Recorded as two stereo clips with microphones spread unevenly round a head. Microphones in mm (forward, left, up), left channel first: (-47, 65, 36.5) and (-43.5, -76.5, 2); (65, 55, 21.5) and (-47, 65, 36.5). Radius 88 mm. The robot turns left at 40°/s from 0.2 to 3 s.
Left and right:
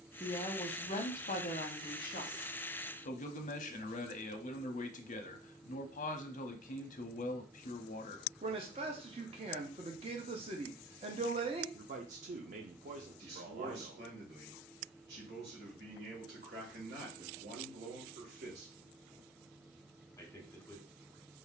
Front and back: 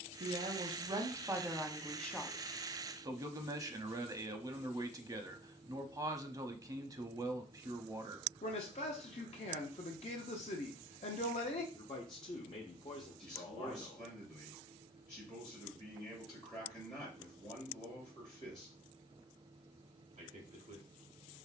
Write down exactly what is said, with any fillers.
The air was rent by their angry shout. So Gilgamesh and Arad Ea went on their way together, nor paused until they came to a well of pure water. Run as fast as you can for the gate of the city, and don't let any... The bites, too, may be poisonous. He swore splendidly. She boasted of being able to crack a nut with one blow of her fist. I think they could.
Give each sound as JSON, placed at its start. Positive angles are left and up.
{"t": 0.2, "sound": "a woman speaking", "azimuth_deg": 155, "distance_m": 0.7}
{"t": 3.0, "sound": "a man speaking", "azimuth_deg": 120, "distance_m": 0.6}
{"t": 8.4, "sound": "a man speaking", "azimuth_deg": -25, "distance_m": 0.5}
{"t": 11.7, "sound": "a man speaking", "azimuth_deg": -55, "distance_m": 0.5}
{"t": 13.2, "sound": "a man speaking", "azimuth_deg": -70, "distance_m": 1.7}
{"t": 20.2, "sound": "a man speaking", "azimuth_deg": 165, "distance_m": 1.3}